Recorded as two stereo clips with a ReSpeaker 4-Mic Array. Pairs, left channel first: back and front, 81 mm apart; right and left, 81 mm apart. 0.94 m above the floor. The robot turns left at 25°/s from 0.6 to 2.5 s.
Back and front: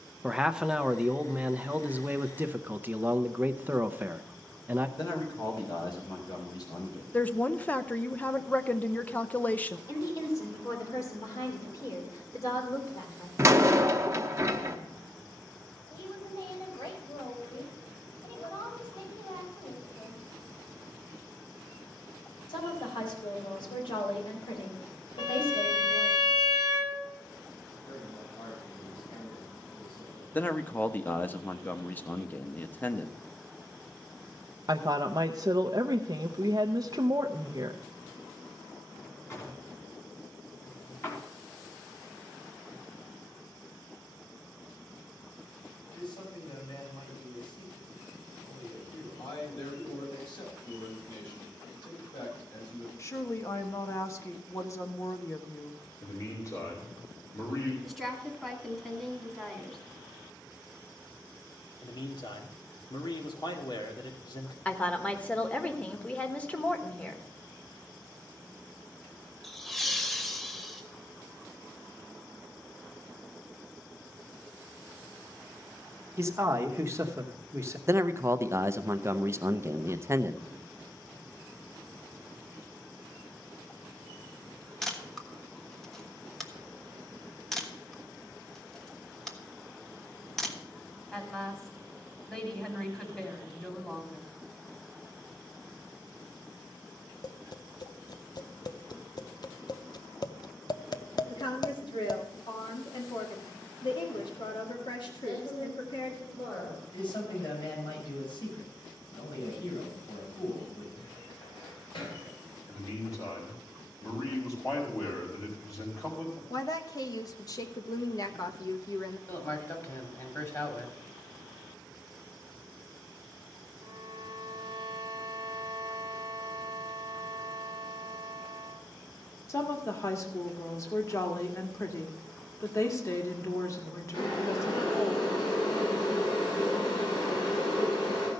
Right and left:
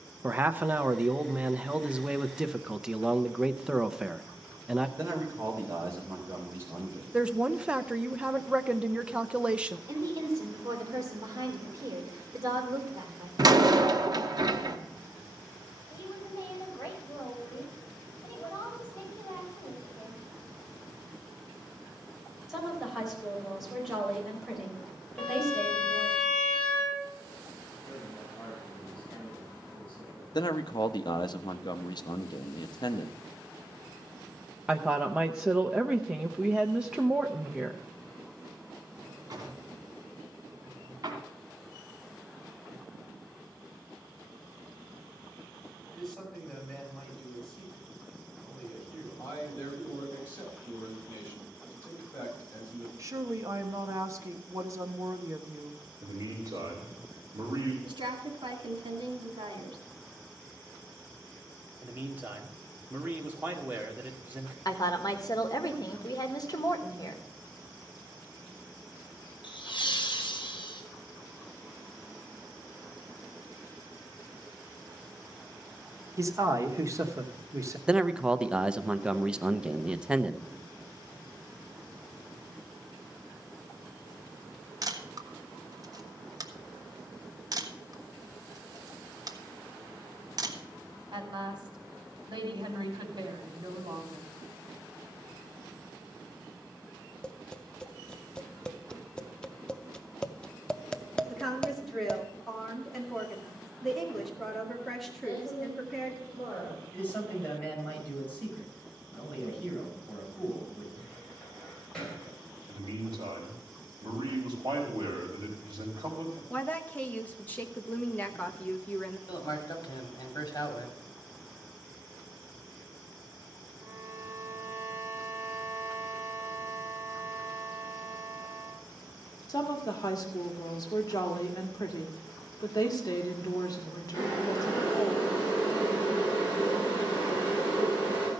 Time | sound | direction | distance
0.2 | a man speaking | 65° left | 0.6 m
5.0 | a man speaking | 145° left | 3 m
7.1 | a woman speaking | 145° left | 0.5 m
9.9 | a woman speaking | 135° left | 3 m
13.4 | a door slam | 55° left | 0.9 m
15.9 | a woman speaking | 145° right | 5 m
22.5 | a woman speaking | 175° left | 3.5 m
25.2 | a violin | 170° right | 2.5 m
27.8 | a man speaking | 160° right | 6.5 m
30.3 | a man speaking | 115° right | 0.7 m
34.7 | a woman speaking | 15° left | 0.5 m
39.0 | a drawer | 125° left | 2.5 m
45.9 | a man speaking | 175° right | 7.5 m
49.2 | a man speaking | 155° right | 5 m
53.0 | a woman speaking | 135° left | 1.2 m
56.0 | a man speaking | 135° left | 2.5 m
57.8 | a woman speaking | 95° left | 2 m
61.8 | a man speaking | 155° left | 1.8 m
64.7 | a woman speaking | 110° right | 1.3 m
69.4 | laughter | 90° right | 1.0 m
76.2 | a man speaking | 50° left | 1.1 m
77.9 | a man speaking | 20° left | 0.6 m
84.8 | a camera shutter | 95° left | 1.1 m
91.1 | a woman speaking | 105° left | 2.5 m
97.2 | tapping | 170° right | 0.6 m
101.3 | a woman speaking | straight behind | 1.9 m
105.2 | a woman speaking | 145° right | 3.5 m
106.9 | a man speaking | 160° right | 6 m
111.0 | a cupboard door | 170° right | 3.5 m
112.7 | a man speaking | 130° left | 3.5 m
116.5 | a woman speaking | 155° right | 1.1 m
119.3 | a man speaking | 130° right | 2.5 m
123.8 | a violin | 30° left | 1.0 m
129.5 | a woman speaking | 130° right | 1.5 m
134.1 | boiling | 150° right | 6 m